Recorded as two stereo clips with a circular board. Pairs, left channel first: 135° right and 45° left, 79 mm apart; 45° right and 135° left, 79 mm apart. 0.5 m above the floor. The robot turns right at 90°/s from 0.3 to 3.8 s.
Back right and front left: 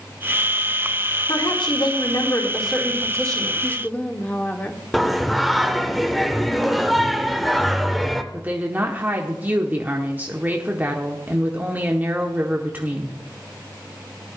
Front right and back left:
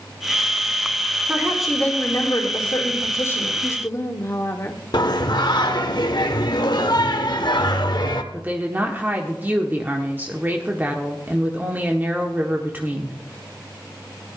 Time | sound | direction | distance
1.3 | a woman speaking | 170° right | 3.5 m
3.6 | a woman speaking | 90° right | 1.1 m
4.9 | singing | 45° right | 0.9 m
8.3 | a woman speaking | 90° left | 1.2 m